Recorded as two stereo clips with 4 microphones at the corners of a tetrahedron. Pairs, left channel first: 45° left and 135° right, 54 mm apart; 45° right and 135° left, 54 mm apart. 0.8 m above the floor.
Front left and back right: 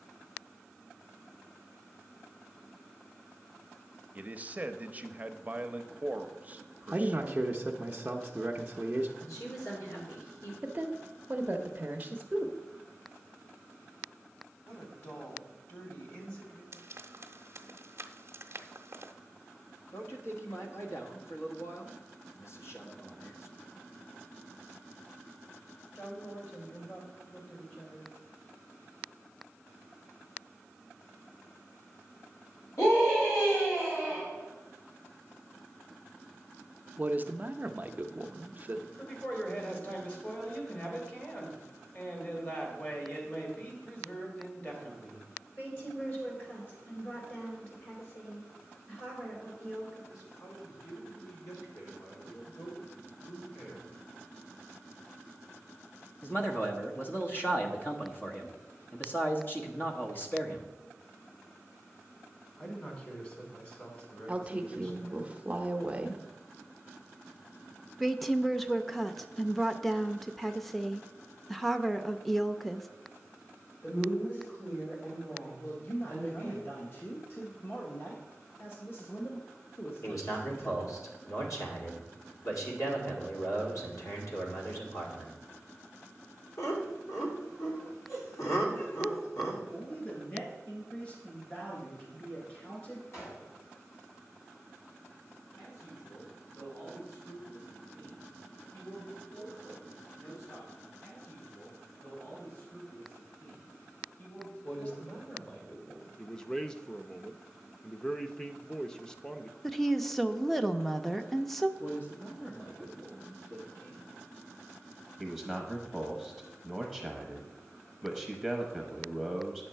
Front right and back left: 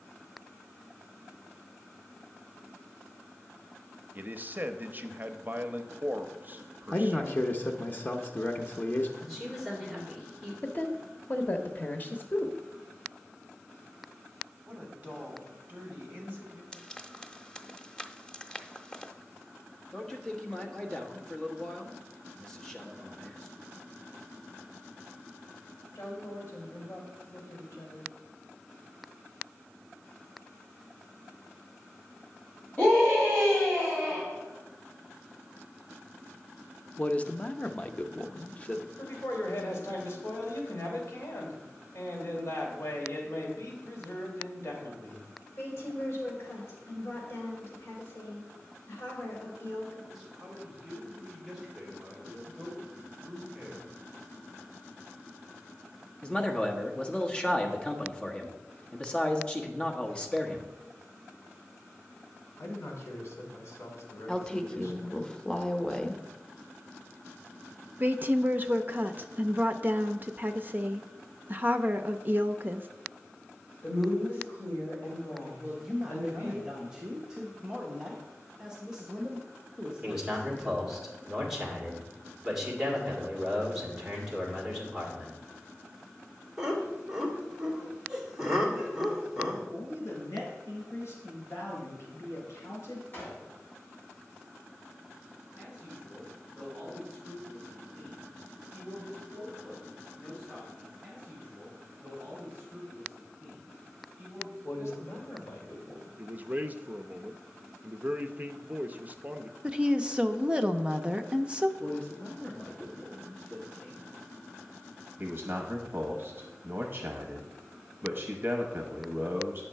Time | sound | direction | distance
4.2 | a man speaking | 170° left | 0.6 m
6.9 | a man speaking | 75° right | 0.6 m
9.2 | a woman speaking | 50° left | 3.5 m
10.6 | a woman speaking | 80° right | 0.7 m
14.7 | a woman speaking | 80° left | 2.5 m
16.7 | frying | 115° right | 0.6 m
19.9 | a man speaking | 30° left | 1.4 m
25.9 | a woman speaking | straight ahead | 3.5 m
32.8 | a scream | 20° left | 4 m
37.0 | a man speaking | 95° right | 0.5 m
39.0 | a man speaking | 5° right | 2.5 m
45.6 | a woman speaking | 5° right | 3 m
50.1 | a man speaking | 55° left | 3.5 m
56.2 | a man speaking | 20° left | 1.2 m
62.6 | a man speaking | 20° right | 2 m
64.3 | a woman speaking | 105° right | 0.8 m
68.0 | a woman speaking | 130° left | 0.5 m
73.8 | a woman speaking | 5° right | 2.5 m
75.6 | a man speaking | 65° left | 1.2 m
80.0 | a man speaking | 55° left | 2 m
86.6 | laughter | 60° left | 2.5 m
89.7 | a man speaking | 15° right | 4 m
93.1 | a gunshot | 15° left | 3 m
95.6 | a man speaking | 60° left | 4 m
101.0 | a man speaking | 75° left | 4 m
104.6 | a man speaking | 5° right | 2.5 m
106.2 | a man speaking | 115° left | 0.6 m
109.6 | a woman speaking | 125° left | 0.5 m
111.8 | a man speaking | 15° left | 1.2 m
115.2 | a man speaking | 130° left | 0.9 m